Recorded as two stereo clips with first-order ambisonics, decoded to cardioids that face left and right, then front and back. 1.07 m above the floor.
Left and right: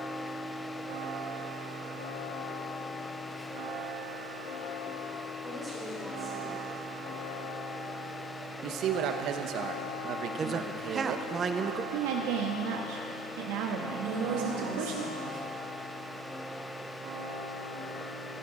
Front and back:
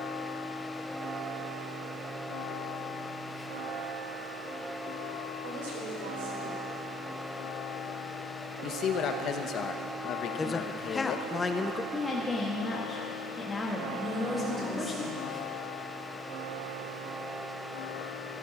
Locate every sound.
5.4 s a woman speaking: 175° right, 4 m
8.6 s a man speaking: 50° right, 1.0 m
10.4 s a man speaking: 60° right, 0.6 m
11.9 s a woman speaking: 80° right, 1.2 m
14.0 s a woman speaking: 80° right, 4 m